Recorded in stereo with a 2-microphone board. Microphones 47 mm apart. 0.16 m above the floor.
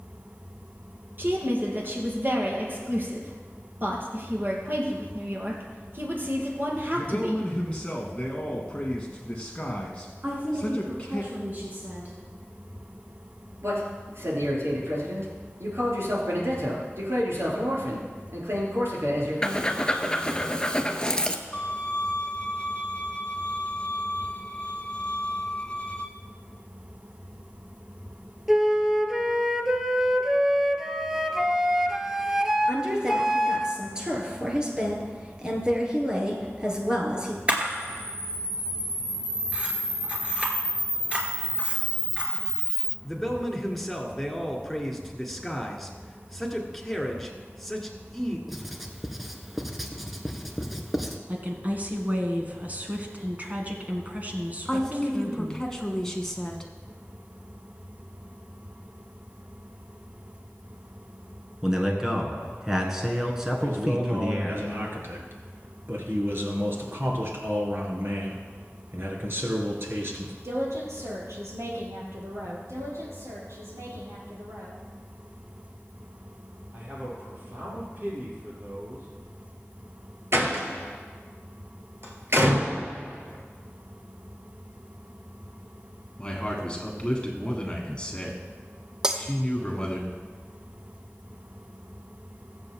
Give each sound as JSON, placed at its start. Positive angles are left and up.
{"t": 1.2, "sound": "a woman speaking", "side_deg": -45, "distance_m": 3.5}
{"t": 6.9, "sound": "a man speaking", "side_deg": 25, "distance_m": 1.2}
{"t": 10.2, "sound": "a woman speaking", "side_deg": -40, "distance_m": 2.0}
{"t": 13.6, "sound": "a man speaking", "side_deg": -65, "distance_m": 4.0}
{"t": 19.4, "sound": "breathing", "side_deg": 15, "distance_m": 0.7}
{"t": 21.5, "sound": "a violin", "side_deg": 25, "distance_m": 0.9}
{"t": 28.5, "sound": "a flute", "side_deg": -5, "distance_m": 0.7}
{"t": 32.7, "sound": "a woman speaking", "side_deg": -15, "distance_m": 2.5}
{"t": 37.5, "sound": "a camera shutter", "side_deg": -30, "distance_m": 2.0}
{"t": 43.0, "sound": "a man speaking", "side_deg": 0, "distance_m": 1.8}
{"t": 48.5, "sound": "writing", "side_deg": 0, "distance_m": 1.0}
{"t": 51.3, "sound": "a woman speaking", "side_deg": -35, "distance_m": 1.7}
{"t": 54.7, "sound": "a woman speaking", "side_deg": 10, "distance_m": 1.2}
{"t": 61.6, "sound": "a man speaking", "side_deg": -10, "distance_m": 1.8}
{"t": 63.6, "sound": "a man speaking", "side_deg": -55, "distance_m": 2.5}
{"t": 70.4, "sound": "a woman speaking", "side_deg": -70, "distance_m": 3.0}
{"t": 72.7, "sound": "a woman speaking", "side_deg": -75, "distance_m": 5.0}
{"t": 76.7, "sound": "a man speaking", "side_deg": -40, "distance_m": 4.5}
{"t": 80.3, "sound": "a door slam", "side_deg": -55, "distance_m": 1.9}
{"t": 86.2, "sound": "a man speaking", "side_deg": 20, "distance_m": 1.5}
{"t": 89.0, "sound": "breaking glass", "side_deg": -10, "distance_m": 1.0}